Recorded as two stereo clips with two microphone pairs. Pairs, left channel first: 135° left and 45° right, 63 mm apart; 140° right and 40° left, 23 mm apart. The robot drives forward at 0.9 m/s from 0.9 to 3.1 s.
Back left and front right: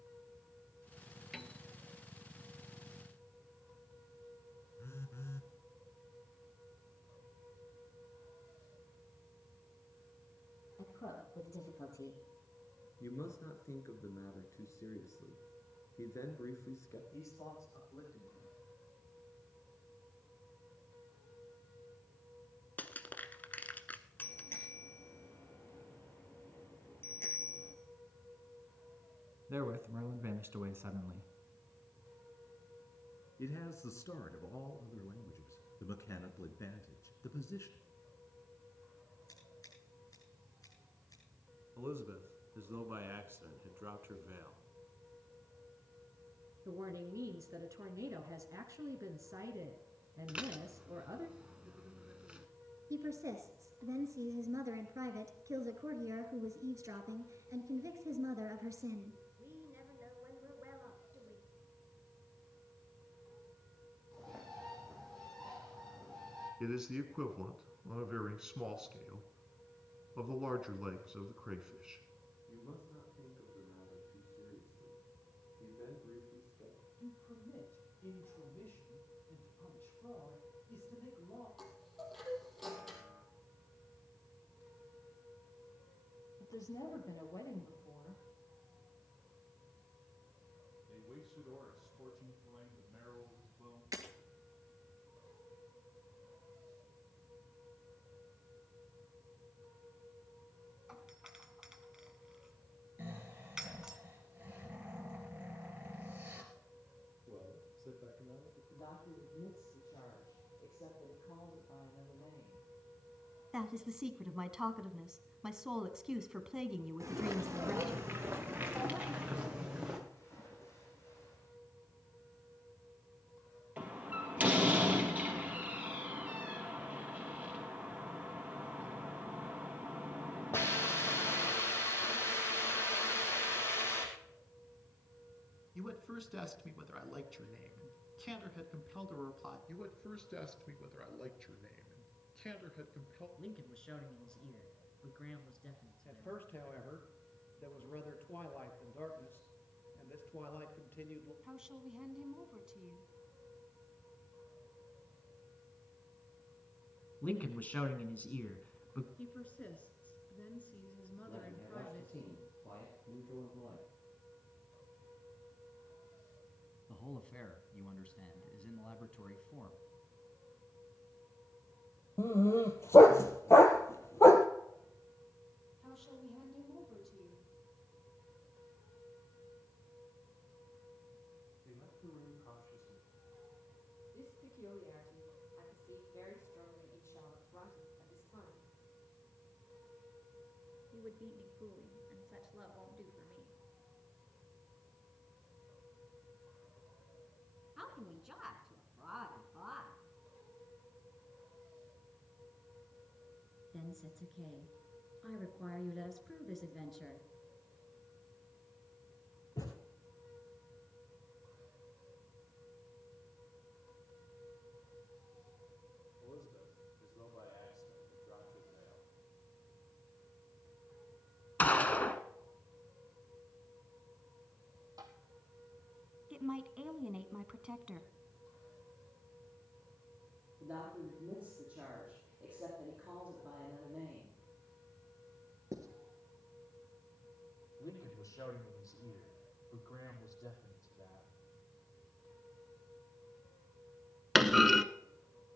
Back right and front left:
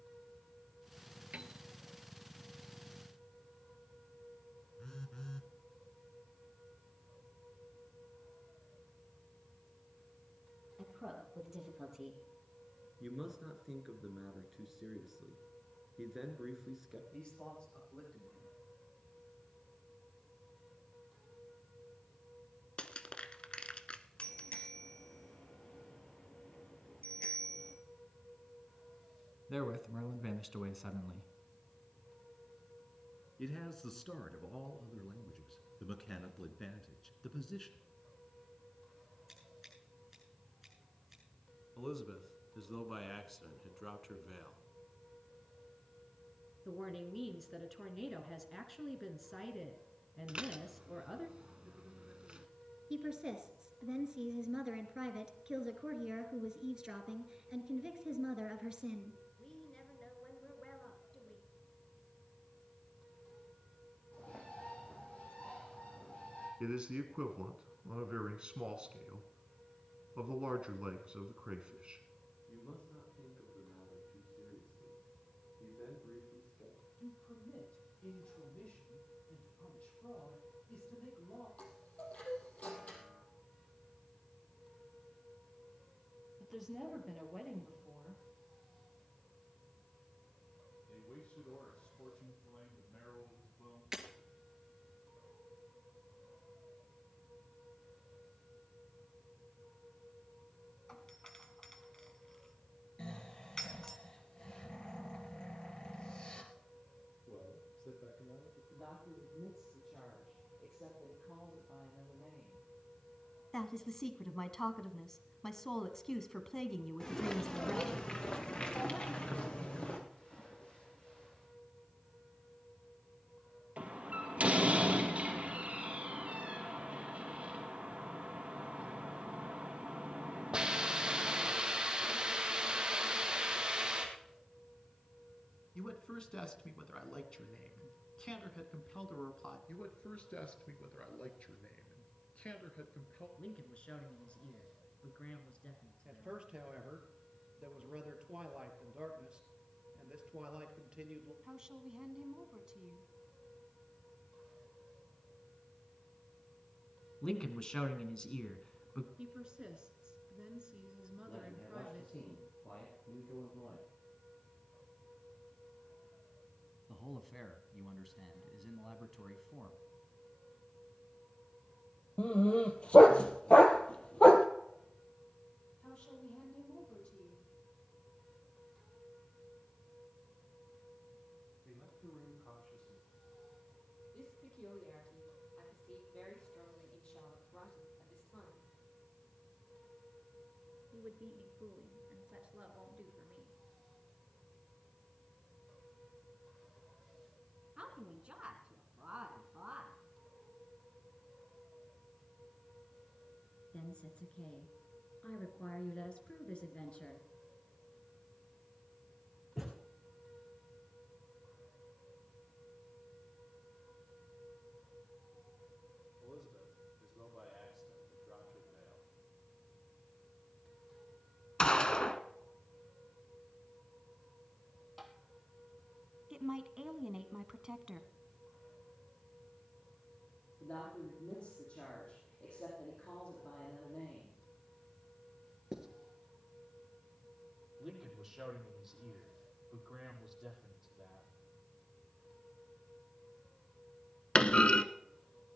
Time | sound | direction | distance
1.3 | a piano | 50° left | 1.0 m
4.8 | a phone buzzing | 165° left | 1.3 m
10.8 | a woman speaking | 115° left | 5.5 m
13.0 | a man speaking | 115° left | 2.5 m
17.1 | a man speaking | 170° left | 8.5 m
22.8 | crushing | 165° right | 0.9 m
24.2 | a bicycle bell | 170° right | 3 m
29.5 | a man speaking | 55° right | 1.4 m
33.4 | a man speaking | 150° left | 1.9 m
39.3 | scissors | 115° left | 7.5 m
41.8 | a man speaking | 65° right | 1.6 m
46.6 | a woman speaking | 55° right | 1.7 m
50.3 | dishes clattering | 25° left | 1.3 m
52.9 | a woman speaking | 20° right | 2.5 m
59.4 | a woman speaking | 85° right | 3 m
64.1 | a bird | 140° right | 6.5 m
66.6 | a man speaking | 30° left | 1.6 m
72.5 | a man speaking | 170° right | 8 m
77.0 | a man speaking | 160° right | 7 m
81.6 | a chime | 135° right | 4 m
86.4 | a woman speaking | 130° left | 4.5 m
90.9 | a man speaking | 130° right | 6.5 m
93.9 | breaking glass | 30° right | 2 m
100.9 | a doorbell | 115° right | 1.7 m
103.0 | snoring | 100° right | 3.5 m
107.3 | a man speaking | 125° right | 5.5 m
108.7 | a woman speaking | 135° left | 4.5 m
113.5 | a woman speaking | 105° right | 1.1 m
117.0 | footsteps | 80° right | 3.5 m
120.1 | a splash | straight behind | 10 m
123.8 | a door slam | 25° left | 3.5 m
130.5 | a hiss | 90° left | 3 m
135.8 | a man speaking | 130° right | 2 m
139.7 | a man speaking | 145° right | 2 m
143.4 | a man speaking | 145° right | 2 m
146.1 | a man speaking | 80° left | 3 m
151.4 | a woman speaking | 25° left | 1.4 m
157.2 | a man speaking | 175° right | 1.5 m
159.2 | a woman speaking | 75° left | 2.5 m
161.3 | a man speaking | 165° right | 5 m
166.9 | a man speaking | 140° left | 1.1 m
172.2 | a dog barking | straight behind | 1.5 m
175.8 | a woman speaking | 135° right | 6.5 m
181.7 | a man speaking | 175° left | 8.5 m
184.1 | a woman speaking | straight behind | 5.5 m
190.9 | a woman speaking | 35° left | 3 m
197.8 | a woman speaking | 35° left | 2.5 m
203.7 | a woman speaking | 135° right | 3 m
209.6 | a thud | 130° left | 6 m
216.2 | a man speaking | 125° left | 8 m
221.6 | a gunshot | 165° right | 1.0 m
225.0 | tapping | 55° right | 1.8 m
226.3 | a woman speaking | 15° left | 1.1 m
230.6 | a woman speaking | 110° right | 7 m
235.7 | writing | 25° right | 2.0 m
237.8 | a man speaking | 120° left | 6.5 m
244.3 | a clunk | 130° right | 0.9 m